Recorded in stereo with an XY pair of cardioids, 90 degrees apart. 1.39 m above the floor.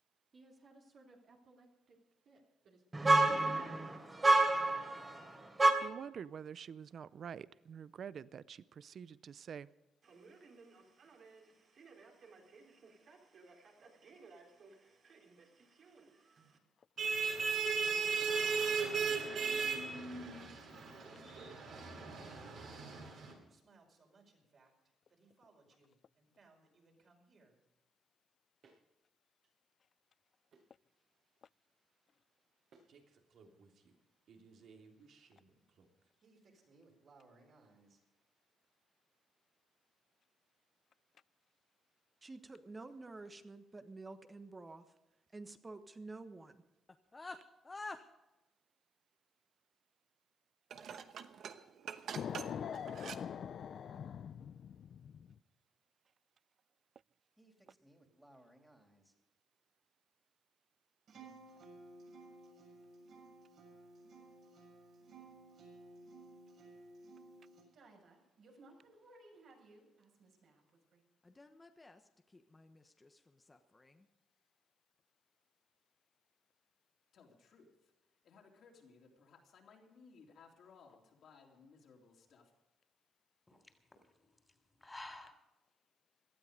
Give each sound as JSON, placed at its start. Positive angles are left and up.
{"t": 0.3, "sound": "a woman speaking", "azimuth_deg": -40, "distance_m": 2.5}
{"t": 2.9, "sound": "a car horn", "azimuth_deg": -25, "distance_m": 2.5}
{"t": 5.8, "sound": "a woman speaking", "azimuth_deg": -55, "distance_m": 0.5}
{"t": 10.0, "sound": "a man speaking", "azimuth_deg": -60, "distance_m": 4.5}
{"t": 17.0, "sound": "a car horn", "azimuth_deg": -60, "distance_m": 8.5}
{"t": 23.4, "sound": "a man speaking", "azimuth_deg": -50, "distance_m": 5.0}
{"t": 28.6, "sound": "footsteps", "azimuth_deg": -70, "distance_m": 5.0}
{"t": 32.9, "sound": "a man speaking", "azimuth_deg": -65, "distance_m": 3.0}
{"t": 36.2, "sound": "a man speaking", "azimuth_deg": -50, "distance_m": 5.0}
{"t": 42.2, "sound": "a woman speaking", "azimuth_deg": -25, "distance_m": 1.3}
{"t": 46.9, "sound": "a scream", "azimuth_deg": 25, "distance_m": 0.9}
{"t": 50.7, "sound": "dishes clattering", "azimuth_deg": -70, "distance_m": 1.0}
{"t": 52.1, "sound": "an explosion", "azimuth_deg": 60, "distance_m": 0.6}
{"t": 57.4, "sound": "a man speaking", "azimuth_deg": -5, "distance_m": 3.0}
{"t": 61.1, "sound": "a guitar", "azimuth_deg": -70, "distance_m": 7.0}
{"t": 67.7, "sound": "a woman speaking", "azimuth_deg": -65, "distance_m": 6.5}
{"t": 71.2, "sound": "a woman speaking", "azimuth_deg": 20, "distance_m": 1.1}
{"t": 77.1, "sound": "a man speaking", "azimuth_deg": 70, "distance_m": 3.5}
{"t": 83.5, "sound": "a pop", "azimuth_deg": 20, "distance_m": 3.0}